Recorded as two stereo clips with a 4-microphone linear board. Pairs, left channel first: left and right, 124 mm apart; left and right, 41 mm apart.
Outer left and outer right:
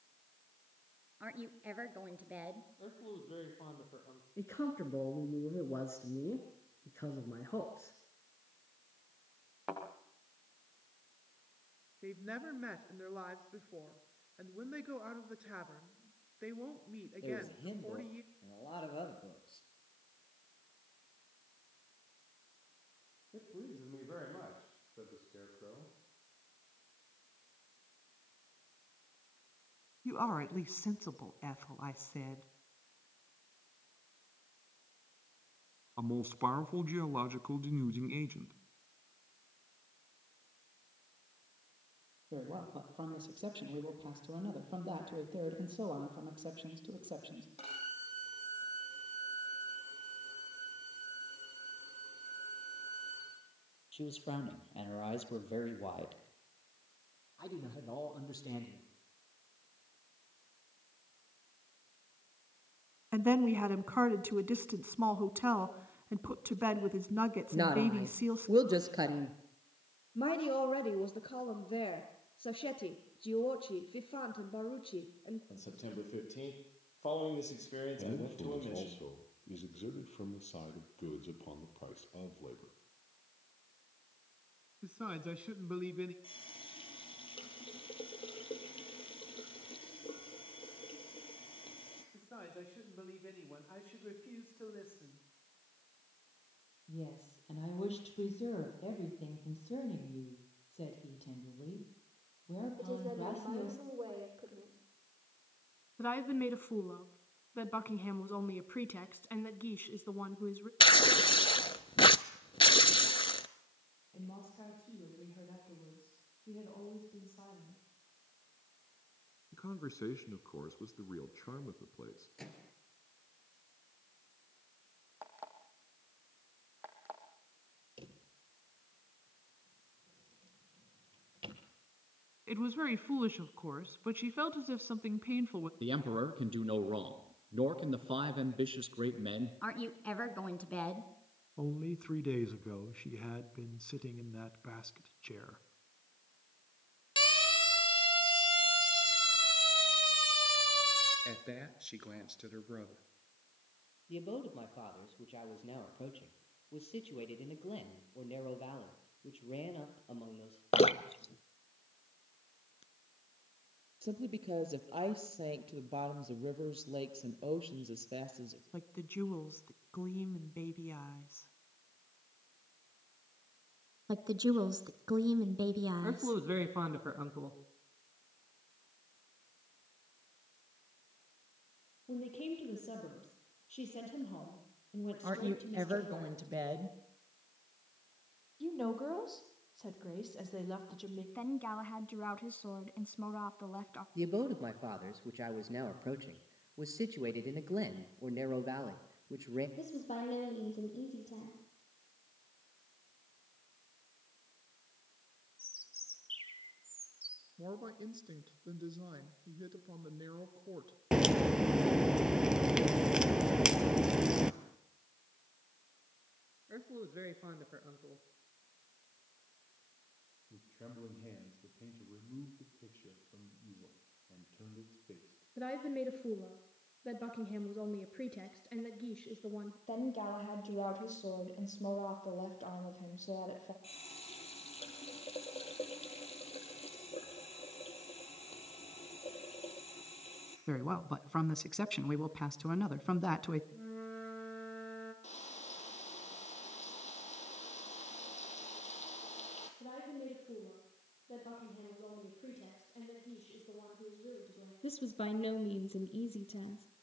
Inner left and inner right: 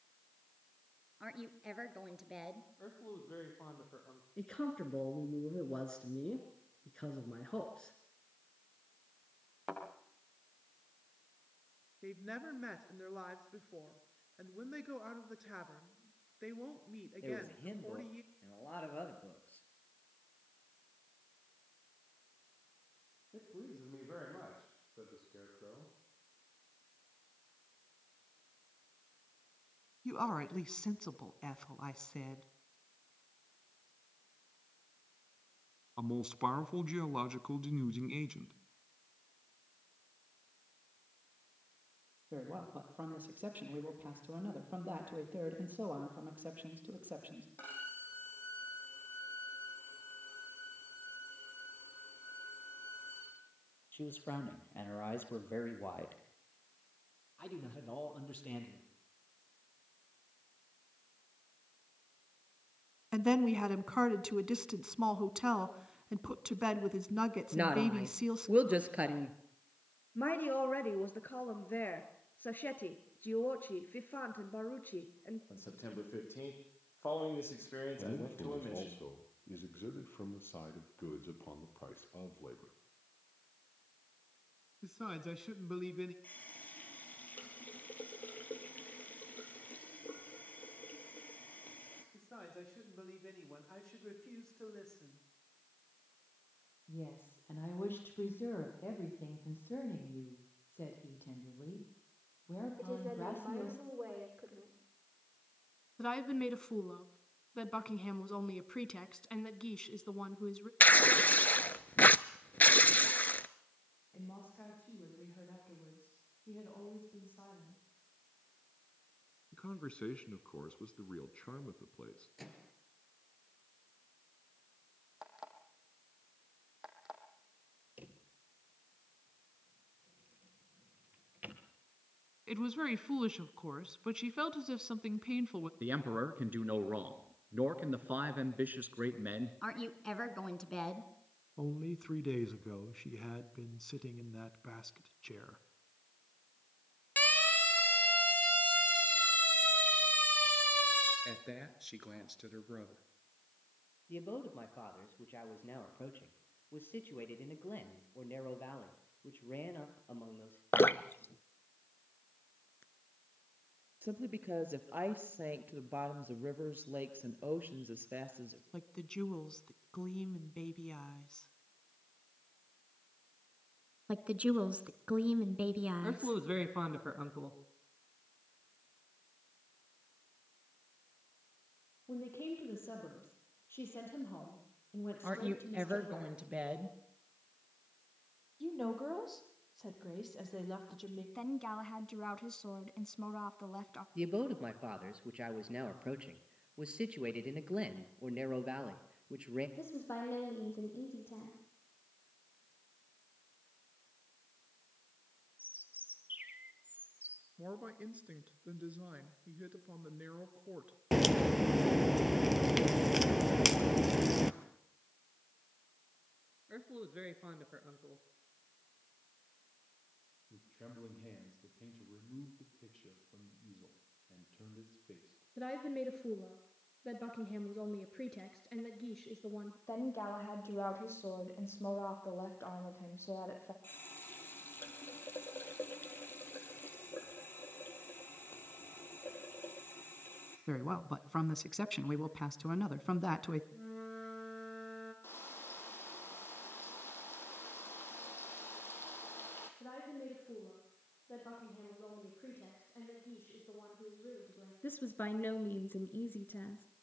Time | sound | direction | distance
1.2 | a woman speaking | 15° right (ahead or behind) | 2 m
2.8 | a man speaking | 55° left (ahead or behind) | 5 m
4.4 | a man speaking | 20° left (ahead or behind) | 2.5 m
9.7 | a thud | 5° right (ahead or behind) | 10 m
12.0 | a woman speaking | 10° right (ahead or behind) | 2.5 m
17.2 | a man speaking | 45° left (ahead or behind) | 3.5 m
23.3 | a man speaking | 15° left (ahead or behind) | 6 m
30.1 | a woman speaking | 15° left (ahead or behind) | 1.2 m
36.0 | a man speaking | 20° right (ahead or behind) | 1.0 m
42.3 | a man speaking | 40° right (ahead or behind) | 5.5 m
47.6 | a violin | 55° left (ahead or behind) | 7.5 m
53.9 | a man speaking | 55° left (ahead or behind) | 3.5 m
57.4 | a man speaking | 30° left (ahead or behind) | 5 m
63.1 | a woman speaking | 15° right (ahead or behind) | 1.2 m
67.5 | a woman speaking | 30° right (ahead or behind) | 2.5 m
70.2 | a woman speaking | 45° left (ahead or behind) | 2.5 m
75.5 | a man speaking | 70° left (ahead or behind) | 6 m
78.0 | a man speaking | 65° left (ahead or behind) | 3.5 m
84.8 | a man speaking | 10° right (ahead or behind) | 1.2 m
86.2 | a running tap | 45° left (ahead or behind) | 3 m
92.1 | a man speaking | 15° left (ahead or behind) | 8.5 m
96.9 | a woman speaking | 60° left (ahead or behind) | 6.5 m
102.8 | a woman speaking | 35° right (ahead or behind) | 9.5 m
106.0 | a woman speaking | 15° left (ahead or behind) | 1.4 m
110.8 | tearing paper | 45° left (ahead or behind) | 0.5 m
114.1 | a woman speaking | 45° left (ahead or behind) | 9.5 m
119.5 | a man speaking | 25° left (ahead or behind) | 1.3 m
122.4 | a microwave | 5° left (ahead or behind) | 3 m
125.2 | an alarm clock | 15° right (ahead or behind) | 3.5 m
128.0 | a drawer | 45° right (ahead or behind) | 2 m
132.5 | a woman speaking | 15° right (ahead or behind) | 1.0 m
135.8 | a man speaking | 45° right (ahead or behind) | 1.9 m
139.6 | a woman speaking | 10° left (ahead or behind) | 2 m
141.6 | a man speaking | 5° left (ahead or behind) | 1.2 m
147.2 | a siren | 45° left (ahead or behind) | 3.5 m
151.2 | a man speaking | 5° right (ahead or behind) | 2.5 m
154.1 | a man speaking | 55° left (ahead or behind) | 3.5 m
160.7 | dripping | 60° left (ahead or behind) | 0.7 m
164.0 | a woman speaking | 50° right (ahead or behind) | 2.5 m
168.7 | a woman speaking | 20° left (ahead or behind) | 1.0 m
174.1 | a woman speaking | 35° right (ahead or behind) | 1.4 m
176.0 | a man speaking | 20° right (ahead or behind) | 1.6 m
182.1 | a woman speaking | 70° left (ahead or behind) | 5.5 m
185.2 | a woman speaking | 25° right (ahead or behind) | 2.5 m
188.6 | a woman speaking | centre (ahead or behind) | 5 m
191.3 | a woman speaking | 15° left (ahead or behind) | 1.2 m
194.2 | a man speaking | 25° right (ahead or behind) | 2.5 m
199.8 | a woman speaking | 70° left (ahead or behind) | 6 m
205.6 | a bird | 50° right (ahead or behind) | 1.3 m
207.6 | a woman speaking | 35° right (ahead or behind) | 2 m
211.1 | a crack | 5° right (ahead or behind) | 0.8 m
216.7 | a man speaking | 25° right (ahead or behind) | 2 m
220.5 | a man speaking | 15° left (ahead or behind) | 4.5 m
225.6 | a woman speaking | 5° left (ahead or behind) | 2.5 m
229.9 | a woman speaking | 75° left (ahead or behind) | 5.5 m
233.8 | a running tap | 55° left (ahead or behind) | 3 m
240.7 | a man speaking | 5° left (ahead or behind) | 1.1 m
243.7 | a flute | 10° left (ahead or behind) | 3 m
245.2 | frying | 65° left (ahead or behind) | 3 m
249.8 | a woman speaking | 65° left (ahead or behind) | 8 m
254.8 | a woman speaking | 55° left (ahead or behind) | 2 m